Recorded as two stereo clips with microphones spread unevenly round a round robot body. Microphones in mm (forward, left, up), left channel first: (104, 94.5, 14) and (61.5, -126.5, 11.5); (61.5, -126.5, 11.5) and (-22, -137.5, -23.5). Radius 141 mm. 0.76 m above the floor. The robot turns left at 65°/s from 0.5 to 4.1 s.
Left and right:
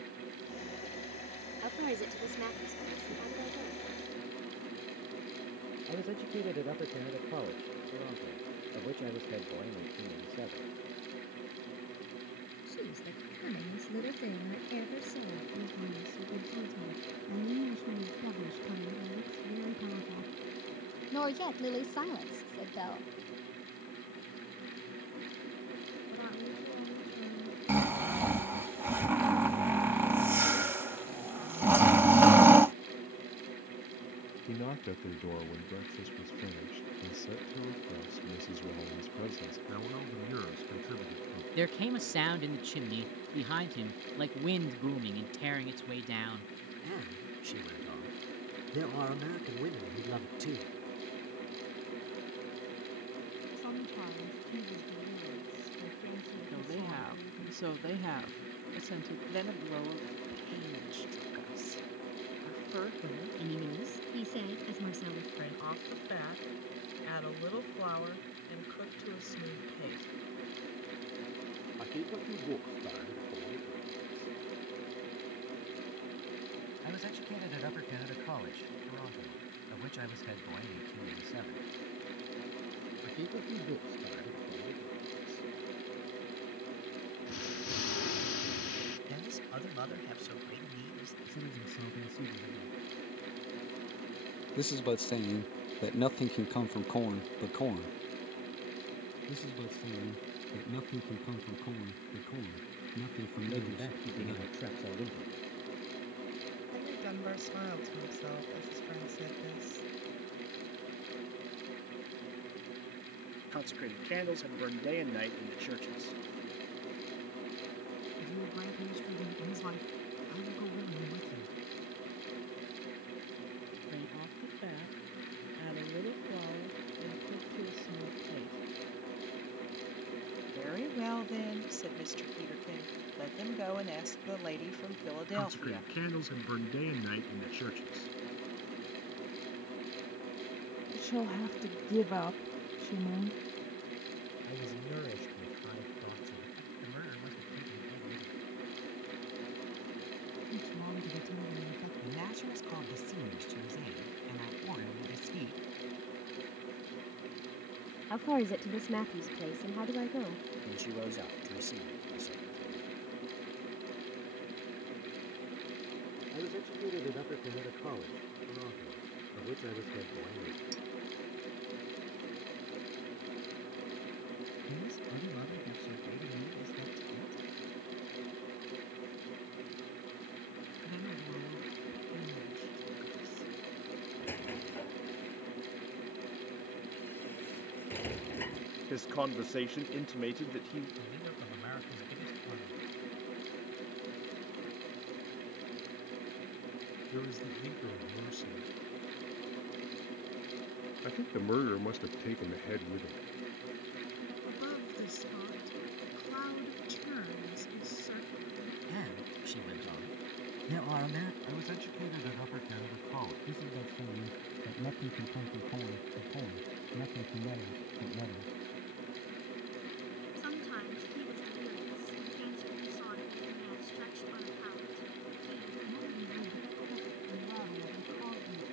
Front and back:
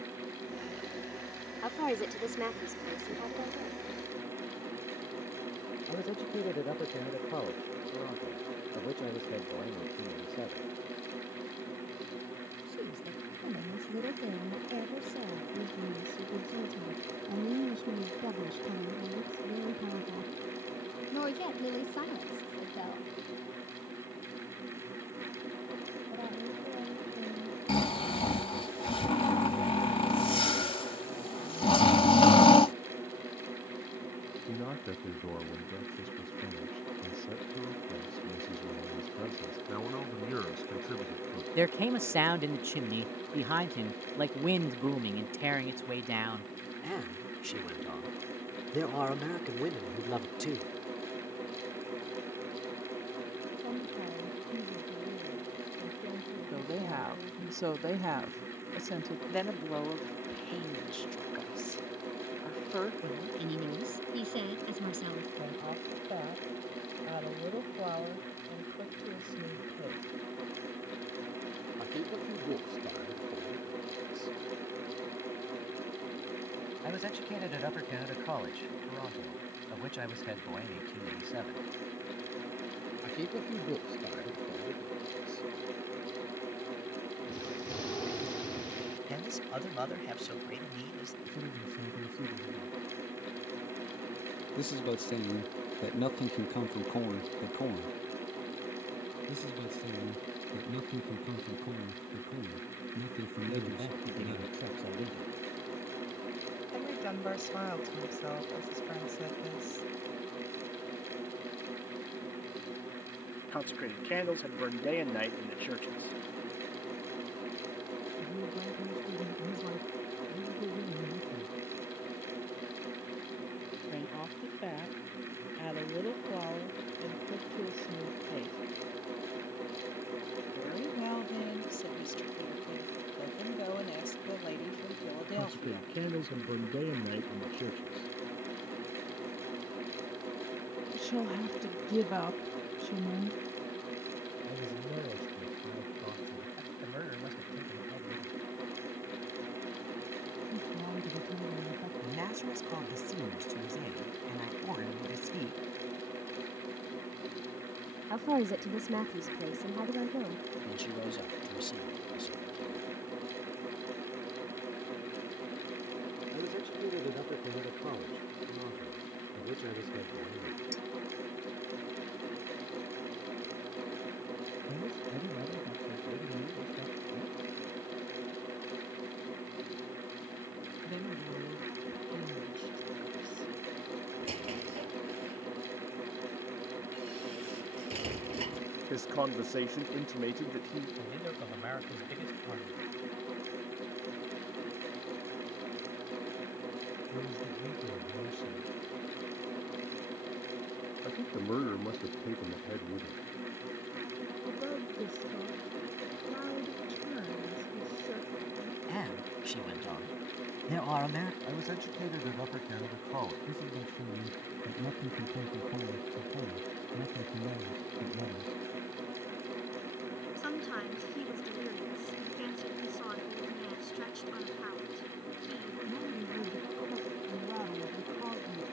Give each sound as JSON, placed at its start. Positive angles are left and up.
{"t": 1.6, "sound": "a woman speaking", "azimuth_deg": -50}
{"t": 5.9, "sound": "a man speaking", "azimuth_deg": -55}
{"t": 12.7, "sound": "a woman speaking", "azimuth_deg": 140}
{"t": 15.5, "sound": "a woman speaking", "azimuth_deg": -150}
{"t": 21.1, "sound": "a woman speaking", "azimuth_deg": 20}
{"t": 26.1, "sound": "a woman speaking", "azimuth_deg": 125}
{"t": 27.7, "sound": "snoring", "azimuth_deg": -20}
{"t": 34.5, "sound": "a man speaking", "azimuth_deg": 115}
{"t": 39.7, "sound": "a man speaking", "azimuth_deg": -75}
{"t": 41.5, "sound": "a man speaking", "azimuth_deg": -135}
{"t": 46.8, "sound": "a man speaking", "azimuth_deg": -85}
{"t": 53.6, "sound": "a woman speaking", "azimuth_deg": 125}
{"t": 56.5, "sound": "a woman speaking", "azimuth_deg": -135}
{"t": 59.3, "sound": "a woman speaking", "azimuth_deg": -80}
{"t": 63.0, "sound": "a woman speaking", "azimuth_deg": -170}
{"t": 65.4, "sound": "a woman speaking", "azimuth_deg": 125}
{"t": 71.8, "sound": "a man speaking", "azimuth_deg": 180}
{"t": 76.8, "sound": "a man speaking", "azimuth_deg": -95}
{"t": 83.0, "sound": "a man speaking", "azimuth_deg": -70}
{"t": 87.3, "sound": "an explosion", "azimuth_deg": 85}
{"t": 89.1, "sound": "a man speaking", "azimuth_deg": -85}
{"t": 91.3, "sound": "a man speaking", "azimuth_deg": 130}
{"t": 94.6, "sound": "a man speaking", "azimuth_deg": 20}
{"t": 99.3, "sound": "a man speaking", "azimuth_deg": 150}
{"t": 103.5, "sound": "a man speaking", "azimuth_deg": 170}
{"t": 106.7, "sound": "a woman speaking", "azimuth_deg": -65}
{"t": 113.5, "sound": "a man speaking", "azimuth_deg": -80}
{"t": 118.2, "sound": "a man speaking", "azimuth_deg": 110}
{"t": 123.9, "sound": "a woman speaking", "azimuth_deg": -70}
{"t": 130.5, "sound": "a woman speaking", "azimuth_deg": -15}
{"t": 135.3, "sound": "a man speaking", "azimuth_deg": 125}
{"t": 140.9, "sound": "a woman speaking", "azimuth_deg": 150}
{"t": 144.5, "sound": "a man speaking", "azimuth_deg": 135}
{"t": 146.6, "sound": "a man speaking", "azimuth_deg": -135}
{"t": 150.5, "sound": "a woman speaking", "azimuth_deg": 130}
{"t": 152.0, "sound": "a woman speaking", "azimuth_deg": -115}
{"t": 158.1, "sound": "a woman speaking", "azimuth_deg": 165}
{"t": 160.7, "sound": "a man speaking", "azimuth_deg": -25}
{"t": 166.3, "sound": "a man speaking", "azimuth_deg": 180}
{"t": 170.7, "sound": "dishes clattering", "azimuth_deg": -115}
{"t": 174.7, "sound": "a man speaking", "azimuth_deg": 115}
{"t": 180.8, "sound": "a woman speaking", "azimuth_deg": -145}
{"t": 184.2, "sound": "a squeak", "azimuth_deg": 160}
{"t": 188.9, "sound": "a man speaking", "azimuth_deg": 170}
{"t": 191.0, "sound": "a man speaking", "azimuth_deg": -105}
{"t": 197.1, "sound": "a man speaking", "azimuth_deg": 55}
{"t": 201.0, "sound": "a man speaking", "azimuth_deg": 75}
{"t": 204.5, "sound": "a woman speaking", "azimuth_deg": 95}
{"t": 208.9, "sound": "a man speaking", "azimuth_deg": -70}
{"t": 211.5, "sound": "a man speaking", "azimuth_deg": -125}
{"t": 213.5, "sound": "a man speaking", "azimuth_deg": 150}
{"t": 220.4, "sound": "a woman speaking", "azimuth_deg": -75}
{"t": 225.9, "sound": "a woman speaking", "azimuth_deg": -95}